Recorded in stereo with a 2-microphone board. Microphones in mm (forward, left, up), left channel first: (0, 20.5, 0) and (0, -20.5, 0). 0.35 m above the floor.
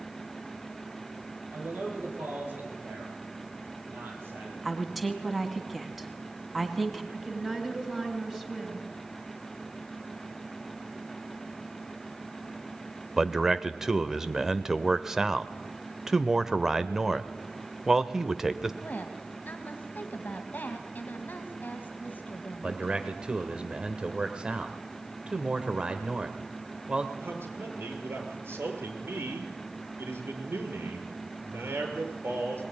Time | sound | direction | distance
1.5 | a man speaking | 55° right (ahead or behind) | 9 m
4.6 | a woman speaking | centre (ahead or behind) | 2.5 m
7.1 | a woman speaking | 15° right (ahead or behind) | 4 m
13.2 | a man speaking | 10° right (ahead or behind) | 0.9 m
18.8 | a woman speaking | 50° left (ahead or behind) | 2 m
22.6 | a man speaking | 25° right (ahead or behind) | 1.4 m
27.2 | a man speaking | 80° right | 6 m